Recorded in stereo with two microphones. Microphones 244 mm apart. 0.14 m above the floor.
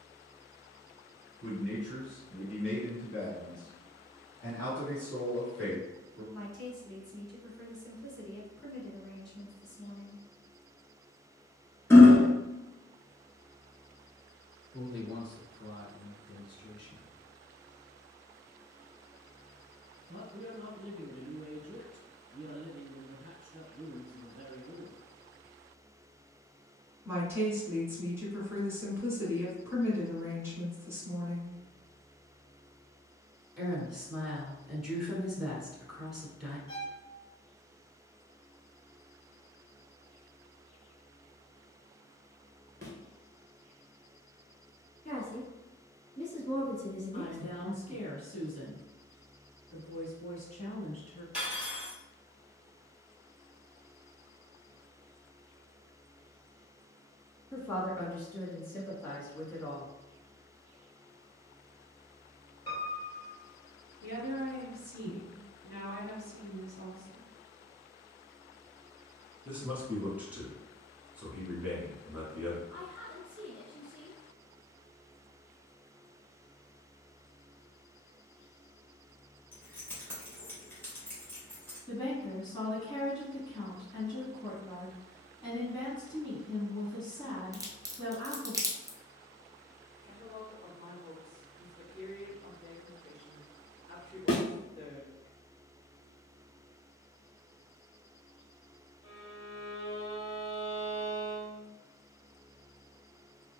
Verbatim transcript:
Good natures may be made into bad ones, and out of a soul of faith. My taste leads me to prefer the simplicity of primitive arrangements this morning. Only wants to fly in a demonstration. But we are not living in the New Age yet. We are living in the hatched-up ruins of the very old. My taste leads me to prefer the simplicity of primitive arrangements this morning. Aramis smiled and drew from his vest a cross of diamonds. Cassie, Missus Morganson is an excellent. Lie down, scare, Susan. The boy's voice challenged her. Her father understood and sympathized with it all. The other I have seen. Now I have seen this also. This must be looked to. So he remained and let the other. I haven't seen it, you see. The banker saw the carriage of the Count enter the courtyard and advanced to meet him with a sad, though ample. Epilogue of my books is the period of their completion, up to the third.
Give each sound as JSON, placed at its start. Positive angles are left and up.
{"t": 1.4, "sound": "a man speaking", "side_deg": 30, "distance_m": 1.8}
{"t": 6.3, "sound": "a woman speaking", "side_deg": 0, "distance_m": 1.1}
{"t": 11.9, "sound": "hammering", "side_deg": 10, "distance_m": 0.6}
{"t": 14.7, "sound": "a man speaking", "side_deg": 20, "distance_m": 1.3}
{"t": 20.1, "sound": "a man speaking", "side_deg": -35, "distance_m": 1.5}
{"t": 27.1, "sound": "a woman speaking", "side_deg": -10, "distance_m": 1.2}
{"t": 33.6, "sound": "a woman speaking", "side_deg": 0, "distance_m": 1.2}
{"t": 36.7, "sound": "a violin", "side_deg": 20, "distance_m": 0.7}
{"t": 42.8, "sound": "a thud", "side_deg": -40, "distance_m": 0.9}
{"t": 45.0, "sound": "a woman speaking", "side_deg": 25, "distance_m": 1.2}
{"t": 47.1, "sound": "a woman speaking", "side_deg": 25, "distance_m": 1.2}
{"t": 51.3, "sound": "cutlery clinking", "side_deg": -5, "distance_m": 1.7}
{"t": 57.5, "sound": "a woman speaking", "side_deg": 10, "distance_m": 1.3}
{"t": 62.7, "sound": "a piano", "side_deg": 15, "distance_m": 1.5}
{"t": 64.0, "sound": "a woman speaking", "side_deg": 40, "distance_m": 1.6}
{"t": 69.5, "sound": "a man speaking", "side_deg": -5, "distance_m": 1.1}
{"t": 72.7, "sound": "a woman speaking", "side_deg": -5, "distance_m": 1.5}
{"t": 79.5, "sound": "keys jangling", "side_deg": 5, "distance_m": 1.6}
{"t": 81.9, "sound": "a woman speaking", "side_deg": 15, "distance_m": 1.2}
{"t": 87.5, "sound": "a crack", "side_deg": -15, "distance_m": 0.7}
{"t": 90.0, "sound": "a woman speaking", "side_deg": -25, "distance_m": 1.9}
{"t": 94.3, "sound": "a thud", "side_deg": 60, "distance_m": 0.9}
{"t": 99.0, "sound": "a violin", "side_deg": -20, "distance_m": 2.0}